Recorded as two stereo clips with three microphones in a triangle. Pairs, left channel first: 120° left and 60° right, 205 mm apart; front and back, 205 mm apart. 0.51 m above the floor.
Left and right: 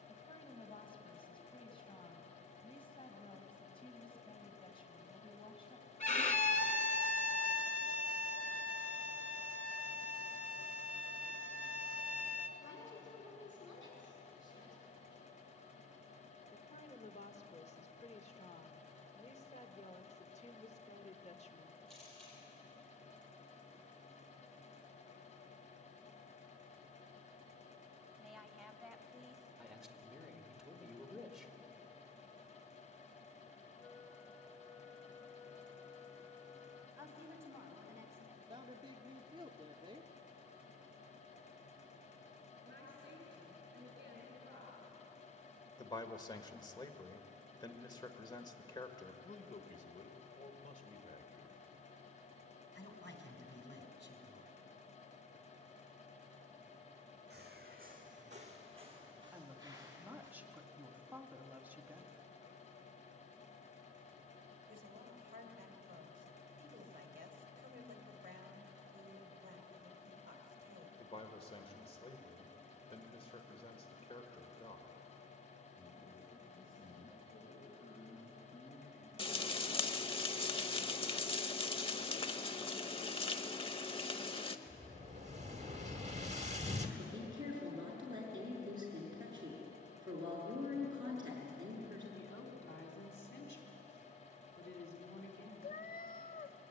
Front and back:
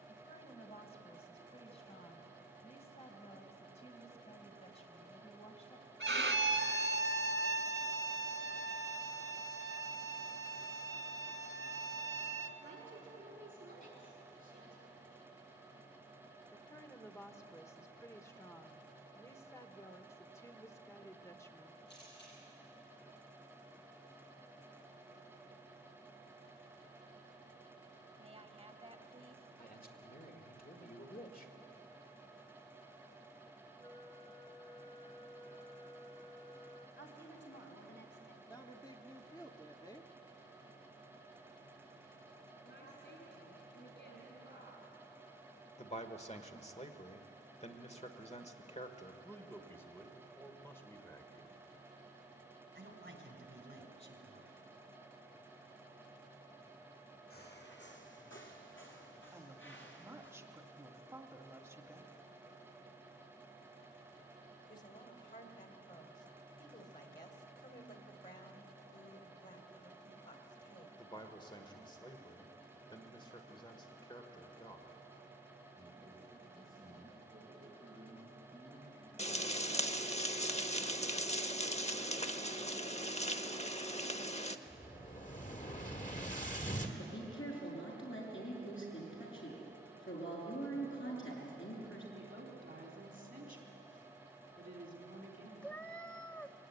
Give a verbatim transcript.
The curtain in the box space is pretty strong. These slab rugs are too loose to carry affection. They'll be washed up. The current in the Bosporus is pretty strong. These slab rugs are too misguided Dutchmen. May I have that, please? I asked to marry you. You told me you were rich. I'll see you tomorrow or the next day. Found a big new field there, babe. The Bible sanctions slavery, then it misrepresents the character. Will you go easy with it, or must we beg you? I don't like him to be late, Jim. I love you very much, but your father loves you better. There's a lot of hardback books. Eagles, I guess, colored like the brown, blue, black of a peacock's tail. The Bible sanctions slavery, then it misrepresents the character of God. Be careful not to let any loose skin touch you, for while you are in contact with any person, the oath ties and censure, but it is born again.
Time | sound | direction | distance
0.1 | a woman speaking | 60° left | 2.5 m
6.0 | a violin | 175° left | 1.3 m
12.6 | a woman speaking | 135° left | 6.5 m
16.5 | a woman speaking | 75° left | 1.2 m
21.9 | a camera shutter | 30° left | 8.5 m
28.2 | a woman speaking | 150° right | 1.0 m
29.6 | a man speaking | 30° left | 1.8 m
33.8 | a flute | 60° left | 1.1 m
37.0 | a woman speaking | 15° left | 3.5 m
38.5 | a woman speaking | 35° right | 0.8 m
42.6 | a woman speaking | 20° right | 8 m
45.8 | a man speaking | 55° left | 1.4 m
49.2 | a man speaking | 75° left | 1.7 m
52.8 | a man speaking | 145° left | 3.5 m
57.3 | footsteps | 35° right | 1.5 m
59.3 | a woman speaking | 125° right | 1.2 m
64.7 | a woman speaking | 25° right | 2 m
71.0 | a man speaking | 65° left | 1.6 m
75.8 | a man speaking | 95° left | 5.5 m
79.2 | frying | 60° left | 0.7 m
84.7 | an explosion | 25° right | 1.7 m
87.0 | a woman speaking | 10° left | 6 m
92.1 | a woman speaking | 135° left | 3.5 m
95.6 | a cat meowing | 85° left | 0.6 m